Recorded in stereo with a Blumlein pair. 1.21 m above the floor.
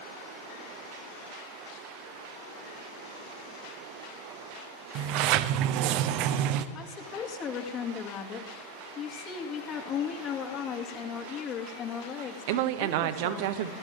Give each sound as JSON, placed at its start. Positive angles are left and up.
{"t": 5.0, "sound": "a sliding door", "azimuth_deg": -45, "distance_m": 1.0}
{"t": 6.8, "sound": "a woman speaking", "azimuth_deg": 35, "distance_m": 2.5}
{"t": 12.5, "sound": "a woman speaking", "azimuth_deg": -50, "distance_m": 1.1}